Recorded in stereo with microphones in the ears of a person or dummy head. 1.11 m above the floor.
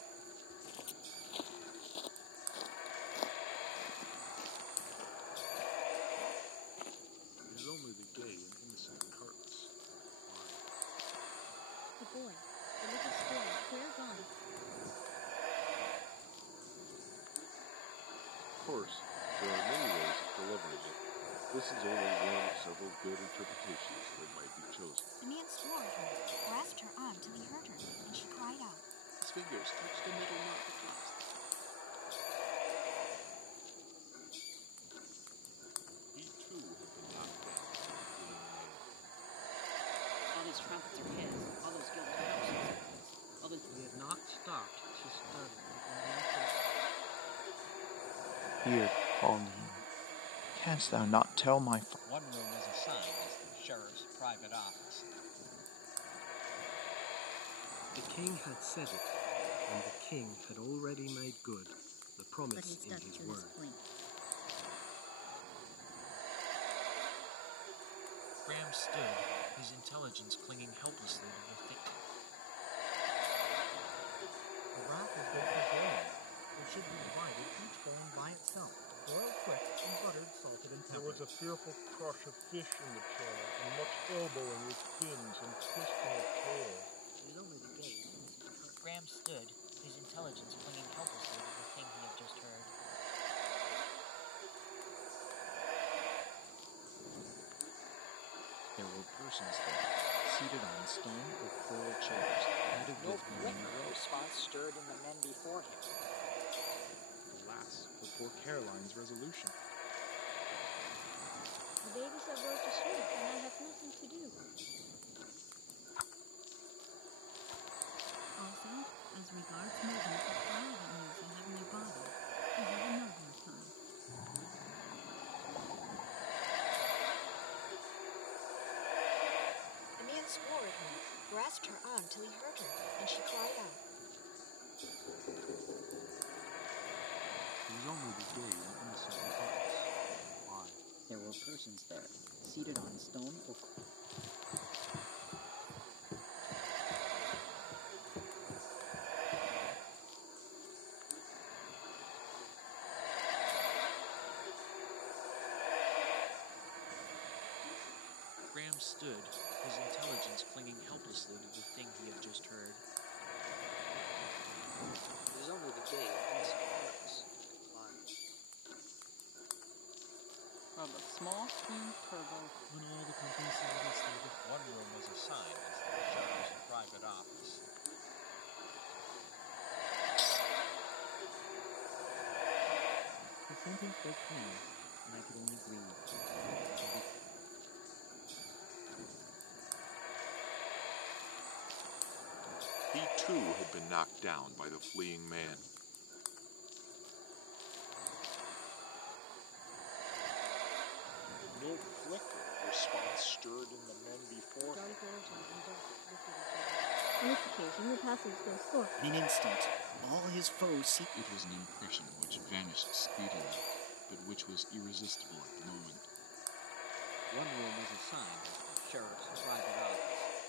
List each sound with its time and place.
0.5 s footsteps: 25° left (ahead or behind); by 7.4 s 45° left (ahead or behind)
7.5 s a man speaking: 75° left (ahead or behind)
12.0 s a woman speaking: 45° left (ahead or behind)
18.7 s a man speaking: 25° right (ahead or behind)
25.2 s a woman speaking: 85° left
29.2 s a woman speaking: 65° right (ahead or behind)
36.1 s a man speaking: 40° right (ahead or behind)
40.3 s a woman speaking: 50° right (ahead or behind)
43.7 s a man speaking: 5° right (ahead or behind)
48.6 s a man speaking: 25° left (ahead or behind)
52.1 s a man speaking: 45° left (ahead or behind)
58.0 s a man speaking: 55° left (ahead or behind)
62.5 s a woman speaking: 75° left (ahead or behind)
68.5 s a man speaking: 80° right
71.8 s a door slam: 55° right (ahead or behind)
74.8 s a man speaking: 85° right
80.9 s a man speaking: 5° right (ahead or behind)
87.2 s a man speaking: 45° right (ahead or behind)
88.8 s a man speaking: 35° left (ahead or behind)
98.8 s a man speaking: 30° left (ahead or behind)
103.0 s a man speaking: 35° left (ahead or behind)
107.3 s a man speaking: 55° left (ahead or behind)
111.8 s a woman speaking: 5° right (ahead or behind)
116.0 s a whoosh: 50° left (ahead or behind)
118.4 s a woman speaking: 80° right
124.1 s a splash: 35° left (ahead or behind)
130.0 s a woman speaking: 60° left (ahead or behind)
134.8 s knocking: 60° left (ahead or behind)
137.7 s a man speaking: 15° right (ahead or behind)
141.1 s a man speaking: 20° right (ahead or behind)
143.8 s running footsteps: 10° left (ahead or behind); by 149.5 s 30° left (ahead or behind)
158.5 s a man speaking: 55° right (ahead or behind)
165.3 s a man speaking: 60° left (ahead or behind)
170.8 s a woman speaking: 25° left (ahead or behind)
172.7 s a man speaking: 85° left
174.4 s a man speaking: 65° left (ahead or behind)
180.2 s breaking glass: 80° left
183.5 s a man speaking: 80° left
192.9 s a man speaking: 80° left
201.5 s a man speaking: 40° left (ahead or behind)
204.7 s a woman speaking: 20° right (ahead or behind)
207.2 s a woman speaking: 75° left (ahead or behind)
209.0 s a man speaking: 85° right
211.2 s a man speaking: 55° left (ahead or behind)
217.3 s a man speaking: 45° right (ahead or behind)